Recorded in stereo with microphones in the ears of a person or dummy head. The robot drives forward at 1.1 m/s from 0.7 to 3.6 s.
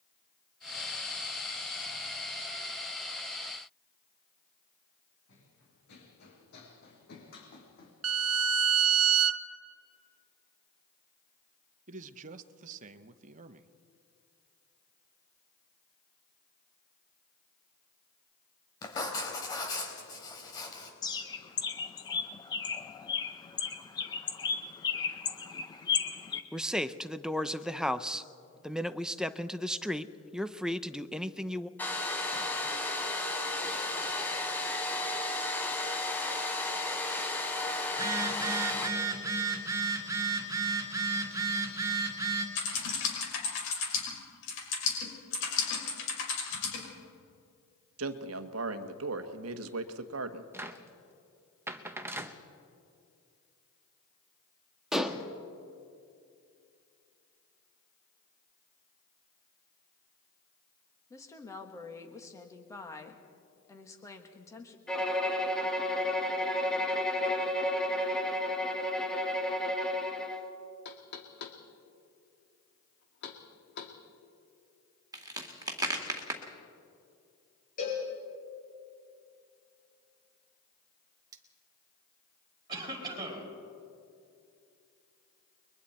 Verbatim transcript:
It is just the same with the army. We're safe to the doors of the house. The minute we step into the street, you're free to do anything you want. Gently unbarring the door, he made his way to the garden. Mister Malbury was standing by and exclaimed contemptuously.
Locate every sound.
5.3 s running footsteps: 70° left (ahead or behind), 6 m; by 7.9 s 50° left (ahead or behind), 4.5 m
8.0 s a violin: 75° right (ahead or behind), 0.6 m
11.9 s a man speaking: 45° right (ahead or behind), 0.9 m
18.8 s writing: 25° left (ahead or behind), 3 m
21.0 s a bird: 20° left (ahead or behind), 1.1 m
26.5 s a man speaking: 5° right (ahead or behind), 0.7 m
31.8 s a hair dryer: 10° left (ahead or behind), 2 m
37.9 s a phone buzzing: 20° right (ahead or behind), 2.5 m
42.5 s typing on a keyboard: 70° left (ahead or behind), 5.5 m
48.0 s a man speaking: 85° right, 1.3 m
50.5 s a cupboard door: 10° right (ahead or behind), 1.0 m
54.9 s dishes clattering: centre (ahead or behind), 1.3 m
61.1 s a woman speaking: 15° left (ahead or behind), 1.6 m
64.9 s a violin: 5° left (ahead or behind), 1.9 m
70.8 s knocking: 60° left (ahead or behind), 1.8 m
75.1 s a crack: 20° right (ahead or behind), 2 m
77.8 s a cowbell: 50° left (ahead or behind), 6.5 m
81.3 s cutlery clinking: 20° right (ahead or behind), 1.4 m
82.7 s a cough: 25° right (ahead or behind), 5.5 m